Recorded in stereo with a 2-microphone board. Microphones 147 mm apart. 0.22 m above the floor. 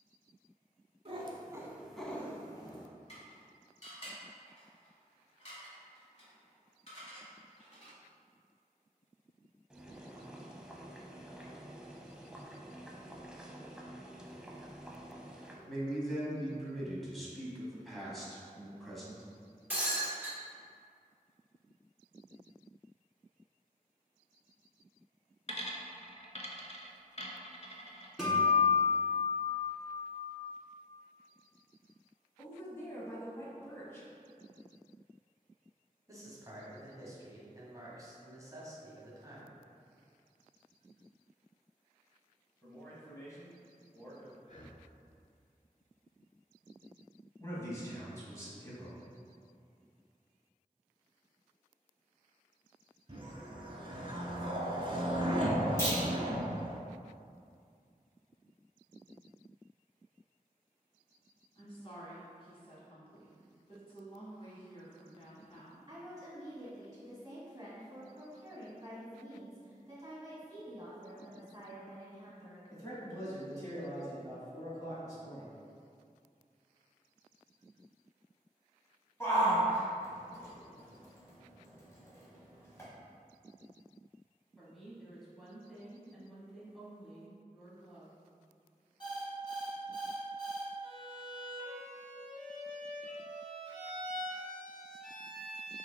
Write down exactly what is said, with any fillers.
May we then be permitted to speak of the past and the present. Over there by the white birch. This is part of the history and marks the necessity of the time. For more information, or one of these towns was Hippo. I'm sorry, he said humbly, but it's a long way here from downtown. I wrote immediately to the same friend for procuring by his means that I might see the author of the Messiah then in Hamburg. The threatened blizzard materialized at about four o'clock this morning. For me, there is one thing and one thing only, your love.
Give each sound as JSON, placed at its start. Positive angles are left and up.
{"t": 1.1, "sound": "a cat meowing", "side_deg": -40, "distance_m": 0.7}
{"t": 3.1, "sound": "dishes clattering", "side_deg": 45, "distance_m": 1.3}
{"t": 9.7, "sound": "boiling", "side_deg": -5, "distance_m": 0.5}
{"t": 15.7, "sound": "a man speaking", "side_deg": 0, "distance_m": 1.2}
{"t": 19.7, "sound": "breaking glass", "side_deg": -10, "distance_m": 2.0}
{"t": 25.5, "sound": "a dropped coin", "side_deg": 45, "distance_m": 0.5}
{"t": 28.2, "sound": "a guitar", "side_deg": -5, "distance_m": 1.5}
{"t": 32.4, "sound": "a woman speaking", "side_deg": 15, "distance_m": 1.2}
{"t": 36.1, "sound": "a man speaking", "side_deg": -25, "distance_m": 1.0}
{"t": 42.6, "sound": "a man speaking", "side_deg": 20, "distance_m": 1.0}
{"t": 44.4, "sound": "breathing", "side_deg": 60, "distance_m": 0.6}
{"t": 47.4, "sound": "a man speaking", "side_deg": 20, "distance_m": 1.5}
{"t": 53.1, "sound": "a whoosh", "side_deg": -40, "distance_m": 0.8}
{"t": 55.8, "sound": "a clunk", "side_deg": 20, "distance_m": 1.2}
{"t": 61.5, "sound": "a woman speaking", "side_deg": 40, "distance_m": 1.6}
{"t": 65.9, "sound": "a woman speaking", "side_deg": -25, "distance_m": 1.8}
{"t": 72.7, "sound": "a man speaking", "side_deg": 25, "distance_m": 1.9}
{"t": 79.2, "sound": "a shout", "side_deg": 15, "distance_m": 1.1}
{"t": 84.6, "sound": "a woman speaking", "side_deg": 0, "distance_m": 1.4}
{"t": 89.0, "sound": "an alarm clock", "side_deg": 30, "distance_m": 1.2}
{"t": 90.8, "sound": "a violin", "side_deg": 5, "distance_m": 1.5}